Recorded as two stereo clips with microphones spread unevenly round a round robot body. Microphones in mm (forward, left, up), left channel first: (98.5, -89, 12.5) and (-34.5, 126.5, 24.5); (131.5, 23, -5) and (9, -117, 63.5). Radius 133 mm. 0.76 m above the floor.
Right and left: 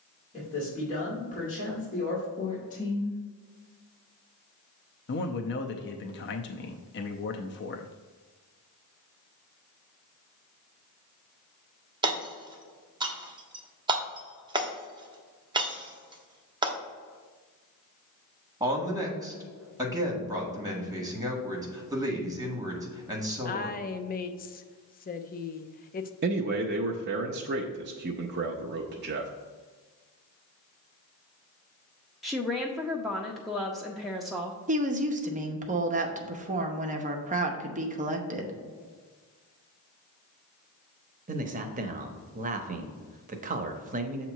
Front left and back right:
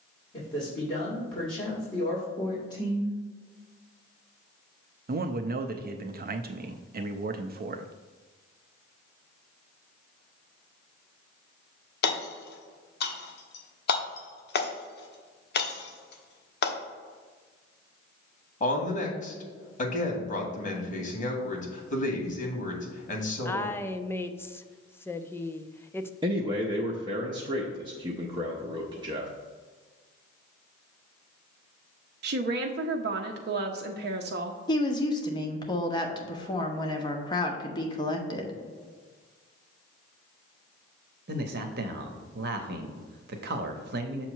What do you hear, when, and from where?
0.3 s a man speaking: 5° right, 3 m
2.4 s a woman speaking: 5° right, 1.7 m
5.1 s a man speaking: 85° right, 0.6 m
12.0 s hammering: 50° left, 1.2 m
18.6 s a woman speaking: 45° left, 1.9 m
23.4 s a woman speaking: 10° right, 0.6 m
26.2 s a man speaking: 150° left, 0.6 m
32.2 s a woman speaking: 145° right, 0.6 m
34.7 s a woman speaking: 70° left, 1.0 m
41.3 s a man speaking: straight behind, 0.7 m